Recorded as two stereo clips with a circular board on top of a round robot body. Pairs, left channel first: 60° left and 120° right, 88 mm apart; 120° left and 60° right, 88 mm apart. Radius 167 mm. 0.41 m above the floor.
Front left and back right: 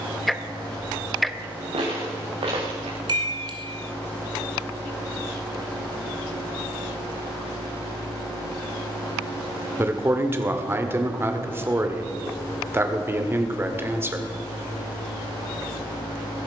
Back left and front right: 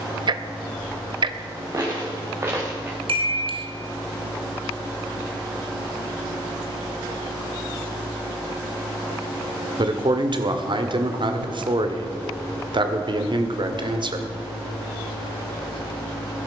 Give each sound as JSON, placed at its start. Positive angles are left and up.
{"t": 0.3, "sound": "ticking", "azimuth_deg": -30, "distance_m": 0.7}
{"t": 1.7, "sound": "footsteps", "azimuth_deg": -115, "distance_m": 4.0}
{"t": 3.1, "sound": "a chime", "azimuth_deg": -80, "distance_m": 1.7}
{"t": 9.8, "sound": "a man speaking", "azimuth_deg": -60, "distance_m": 1.7}